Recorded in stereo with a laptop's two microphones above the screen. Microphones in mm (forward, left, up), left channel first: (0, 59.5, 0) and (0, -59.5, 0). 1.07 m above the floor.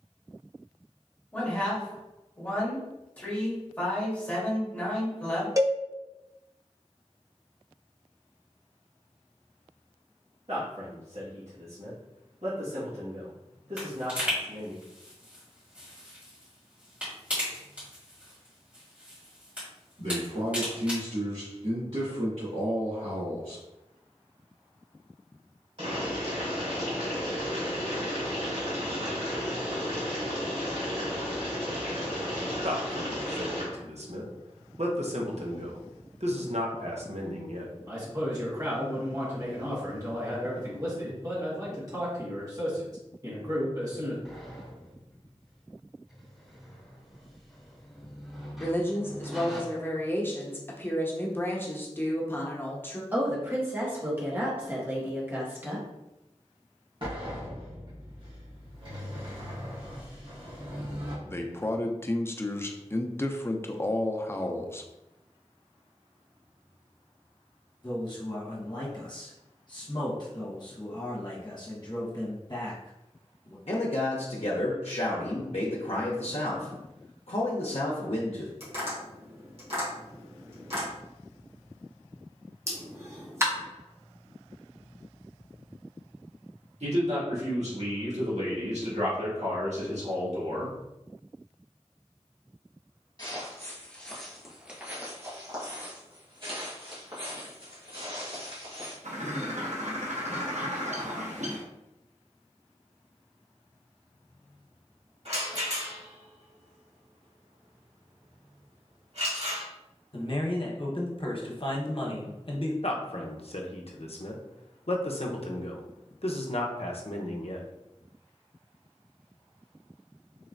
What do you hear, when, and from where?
1.3 s a man speaking: 15° left (ahead or behind), 1.5 m
5.6 s a cowbell: 30° right (ahead or behind), 0.7 m
10.5 s a man speaking: 70° right (ahead or behind), 1.6 m
13.8 s a pop: 10° right (ahead or behind), 2.0 m
20.0 s a man speaking: 65° right (ahead or behind), 2.0 m
25.8 s boiling: 70° right (ahead or behind), 1.9 m
32.6 s a man speaking: 65° right (ahead or behind), 0.8 m
37.9 s a man speaking: 30° right (ahead or behind), 1.6 m
44.2 s a sliding door: 5° right (ahead or behind), 1.3 m
48.6 s a woman speaking: 20° left (ahead or behind), 0.9 m
53.1 s a woman speaking: 15° right (ahead or behind), 1.0 m
57.0 s a sliding door: 45° right (ahead or behind), 1.5 m
61.2 s a man speaking: 20° left (ahead or behind), 0.5 m
67.8 s a man speaking: 40° left (ahead or behind), 1.2 m
73.7 s a man speaking: 60° left (ahead or behind), 0.7 m
78.6 s tapping: 55° right (ahead or behind), 1.5 m
82.7 s a pop: 25° right (ahead or behind), 0.8 m
86.8 s a man speaking: 75° right (ahead or behind), 1.7 m
93.2 s footsteps: 35° left (ahead or behind), 1.2 m; by 98.9 s 55° right (ahead or behind), 3.5 m
99.0 s a bird: 80° right, 0.9 m
105.2 s a rattle: 65° right (ahead or behind), 1.6 m
110.1 s a man speaking: 45° left (ahead or behind), 1.0 m
112.8 s a man speaking: 60° left (ahead or behind), 0.6 m